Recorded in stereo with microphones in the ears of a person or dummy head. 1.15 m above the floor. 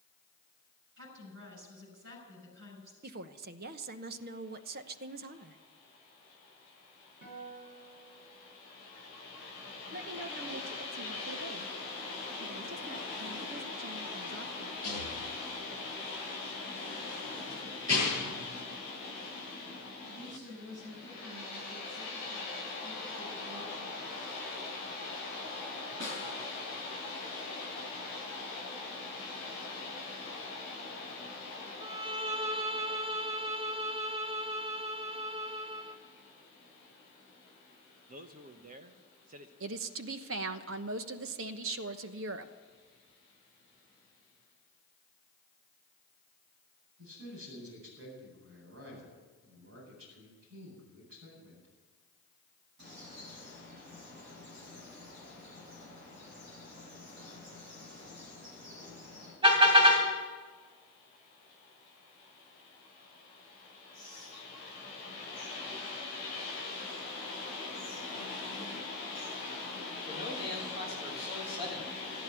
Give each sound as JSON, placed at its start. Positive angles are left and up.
{"t": 1.0, "sound": "a woman speaking", "side_deg": -80, "distance_m": 6.0}
{"t": 3.0, "sound": "a woman speaking", "side_deg": -50, "distance_m": 0.9}
{"t": 7.2, "sound": "a guitar", "side_deg": -60, "distance_m": 6.5}
{"t": 9.9, "sound": "a woman speaking", "side_deg": -60, "distance_m": 1.1}
{"t": 14.8, "sound": "a rattle", "side_deg": -35, "distance_m": 10.0}
{"t": 20.0, "sound": "a woman speaking", "side_deg": -30, "distance_m": 7.0}
{"t": 26.0, "sound": "a snare drum", "side_deg": -65, "distance_m": 7.0}
{"t": 31.8, "sound": "a violin", "side_deg": -25, "distance_m": 0.8}
{"t": 38.1, "sound": "a man speaking", "side_deg": -40, "distance_m": 0.9}
{"t": 39.6, "sound": "a woman speaking", "side_deg": -70, "distance_m": 1.0}
{"t": 47.0, "sound": "a man speaking", "side_deg": -70, "distance_m": 9.0}
{"t": 52.8, "sound": "a bird", "side_deg": -60, "distance_m": 7.0}
{"t": 59.4, "sound": "a car horn", "side_deg": -30, "distance_m": 3.0}
{"t": 63.9, "sound": "whispering", "side_deg": -85, "distance_m": 7.5}
{"t": 70.1, "sound": "a man speaking", "side_deg": -25, "distance_m": 4.0}